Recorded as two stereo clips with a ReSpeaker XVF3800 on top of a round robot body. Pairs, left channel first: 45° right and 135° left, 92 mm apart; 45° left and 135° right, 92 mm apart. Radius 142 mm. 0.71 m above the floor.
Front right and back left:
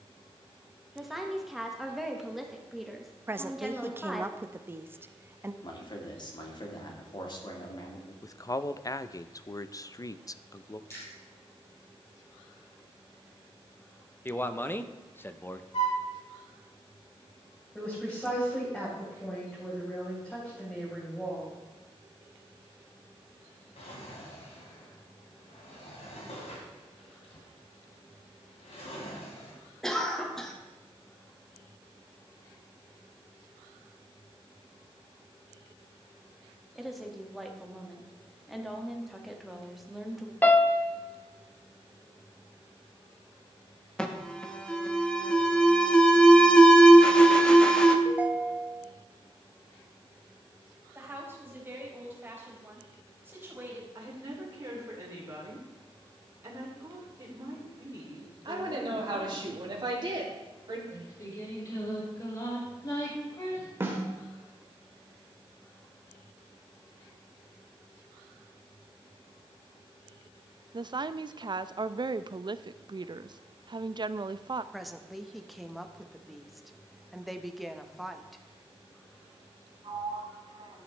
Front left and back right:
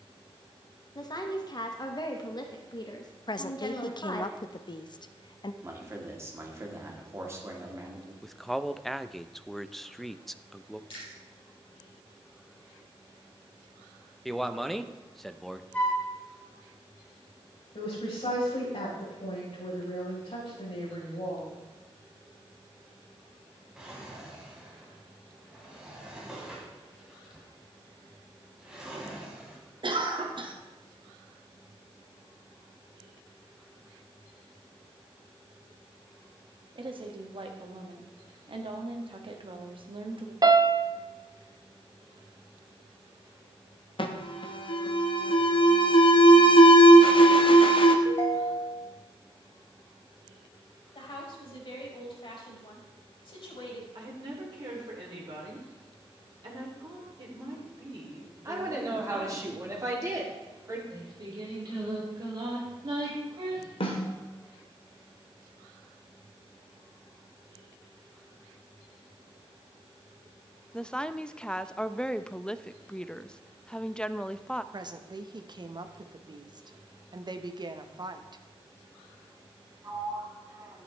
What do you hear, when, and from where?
0.9 s a woman speaking: 50° left, 1.3 m
3.3 s a woman speaking: 75° left, 0.8 m
5.6 s a man speaking: 75° right, 2.5 m
8.2 s a man speaking: 40° right, 0.6 m
10.9 s chewing: 15° left, 4 m
14.2 s a man speaking: 40° right, 0.8 m
15.7 s a flute: 30° right, 4 m
17.8 s a woman speaking: 35° left, 4 m
23.8 s a drawer: 55° right, 2.5 m
29.8 s a cough: 130° right, 1.5 m
36.8 s a woman speaking: 135° right, 1.8 m
40.4 s a piano: 110° right, 1.1 m
44.0 s an alarm: 35° left, 1.2 m
48.0 s a ringtone: 65° left, 0.9 m
51.0 s a woman speaking: 70° left, 4 m
54.0 s a woman speaking: 170° right, 2.5 m
58.5 s a woman speaking: 170° left, 2.5 m
60.9 s singing: 95° right, 4.5 m
63.8 s a snare drum: 70° left, 1.4 m
70.7 s a woman speaking: 125° left, 0.6 m
74.7 s a woman speaking: 135° right, 1.1 m
79.8 s a sliding door: 165° left, 3.5 m